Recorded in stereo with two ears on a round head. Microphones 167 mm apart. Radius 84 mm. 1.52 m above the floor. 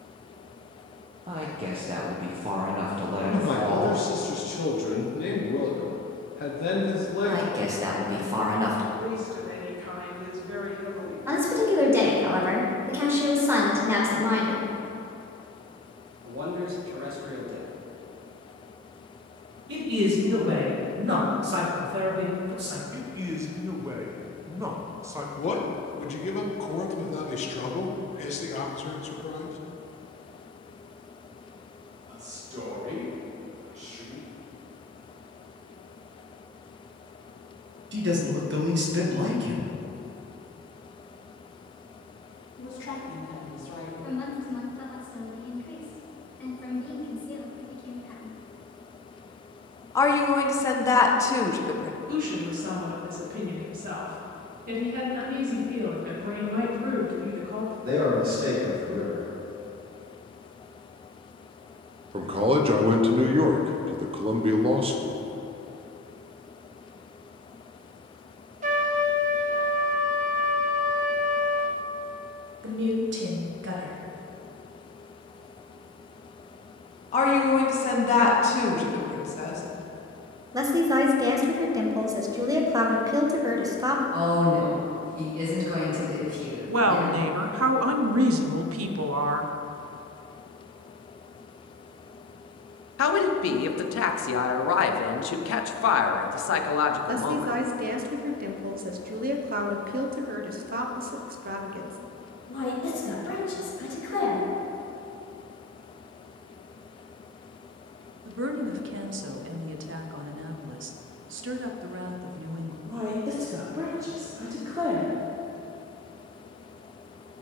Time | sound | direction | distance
1.3 | a man speaking | 30° right (ahead or behind) | 0.6 m
3.2 | a man speaking | 55° left (ahead or behind) | 0.7 m
7.2 | a man speaking | 20° right (ahead or behind) | 1.1 m
8.9 | a woman speaking | 80° right | 1.8 m
11.3 | a woman speaking | 15° right (ahead or behind) | 1.4 m
16.2 | a man speaking | 85° right | 1.6 m
19.7 | a man speaking | 60° right (ahead or behind) | 1.8 m
22.9 | a man speaking | 15° right (ahead or behind) | 0.8 m
25.4 | a man speaking | 40° left (ahead or behind) | 1.0 m
32.1 | a man speaking | 35° right (ahead or behind) | 1.8 m
37.9 | a man speaking | 60° right (ahead or behind) | 1.2 m
42.6 | a woman speaking | 65° left (ahead or behind) | 1.5 m
44.0 | a woman speaking | 15° left (ahead or behind) | 1.5 m
50.0 | a woman speaking | 15° left (ahead or behind) | 0.7 m
52.1 | a woman speaking | 45° right (ahead or behind) | 1.8 m
57.8 | a man speaking | 50° right (ahead or behind) | 1.9 m
62.1 | a man speaking | 30° right (ahead or behind) | 0.6 m
68.6 | a trumpet | 40° right (ahead or behind) | 0.6 m
72.6 | a woman speaking | 70° right (ahead or behind) | 1.0 m
77.1 | a woman speaking | 40° left (ahead or behind) | 1.3 m
80.5 | a woman speaking | 20° right (ahead or behind) | 0.8 m
84.1 | a woman speaking | 45° right (ahead or behind) | 2.5 m
86.7 | a woman speaking | 85° right | 0.6 m
93.0 | a woman speaking | 85° left | 0.6 m
97.1 | a woman speaking | 50° right (ahead or behind) | 0.7 m
102.5 | a woman speaking | 65° left (ahead or behind) | 1.8 m
108.2 | a woman speaking | 70° right (ahead or behind) | 0.6 m
112.9 | a woman speaking | 15° right (ahead or behind) | 0.8 m